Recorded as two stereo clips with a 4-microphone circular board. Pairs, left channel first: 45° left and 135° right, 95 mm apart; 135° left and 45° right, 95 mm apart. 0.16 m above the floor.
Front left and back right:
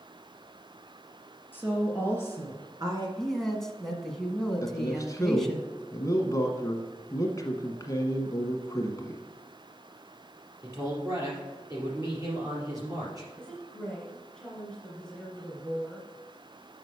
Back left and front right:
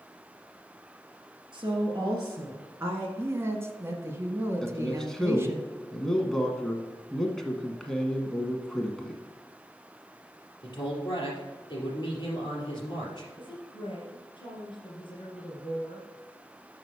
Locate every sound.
1.5 s a woman speaking: 60° right, 1.7 m; by 3.1 s 110° right, 1.9 m
3.2 s a man speaking: 35° right, 1.2 m
4.6 s a man speaking: 55° left, 1.3 m
10.6 s a man speaking: 175° left, 4 m
13.4 s a woman speaking: 130° left, 2 m